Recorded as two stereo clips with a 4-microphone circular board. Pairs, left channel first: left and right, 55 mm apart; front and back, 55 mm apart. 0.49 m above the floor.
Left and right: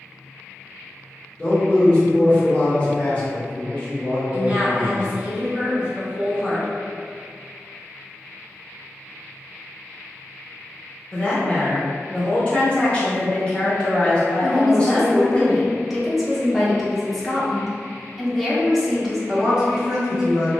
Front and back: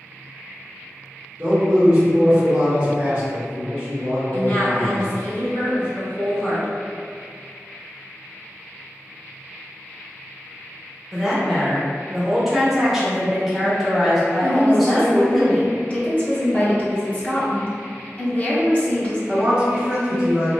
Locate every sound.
1.4 s a man speaking: 140° left, 1.3 m
4.3 s a woman speaking: 45° right, 1.7 m
11.1 s a woman speaking: 95° left, 0.8 m
14.4 s a woman speaking: straight ahead, 0.8 m
19.3 s a woman speaking: 145° right, 0.7 m